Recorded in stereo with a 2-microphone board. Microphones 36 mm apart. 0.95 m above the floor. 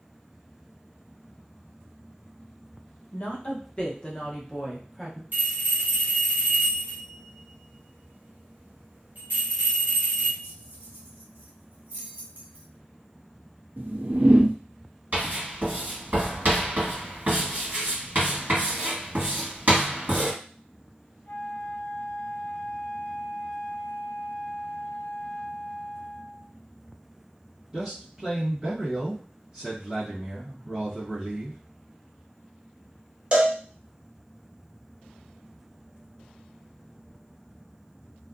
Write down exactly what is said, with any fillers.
Not a bit, the naughty boy cried. Just plain burial, said Vladimir, rather relieved.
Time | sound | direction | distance
3.1 | a woman speaking | 40° left (ahead or behind) | 0.9 m
5.3 | a bell | 60° right (ahead or behind) | 0.8 m
10.4 | keys jangling | 65° right (ahead or behind) | 0.9 m
13.8 | a whoosh | 50° right (ahead or behind) | 0.6 m
15.1 | writing | 50° right (ahead or behind) | 1.6 m
21.3 | a flute | 65° left (ahead or behind) | 0.5 m
27.7 | a man speaking | 5° right (ahead or behind) | 1.3 m
33.3 | a cowbell | 35° right (ahead or behind) | 0.6 m